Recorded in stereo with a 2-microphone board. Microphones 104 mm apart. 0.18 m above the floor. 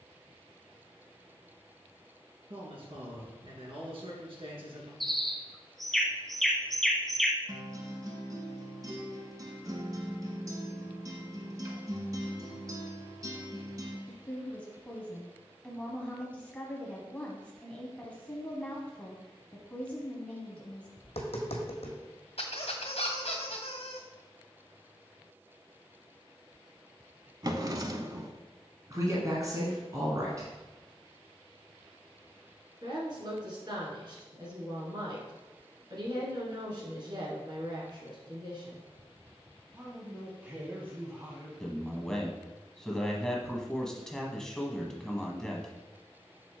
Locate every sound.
2.5 s a man speaking: 60° right (ahead or behind), 2 m
5.0 s a bird: centre (ahead or behind), 0.7 m
7.5 s a guitar: 35° right (ahead or behind), 1.1 m
14.1 s a woman speaking: 15° left (ahead or behind), 1.0 m
21.0 s tapping: 75° left (ahead or behind), 1.6 m
22.4 s a squeak: 70° left (ahead or behind), 1.6 m
27.4 s a drawer: 40° right (ahead or behind), 0.6 m
28.9 s a woman speaking: 35° right (ahead or behind), 1.5 m
32.8 s a woman speaking: 45° right (ahead or behind), 2.5 m
39.7 s a man speaking: 20° right (ahead or behind), 1.3 m
41.6 s a man speaking: 5° left (ahead or behind), 1.0 m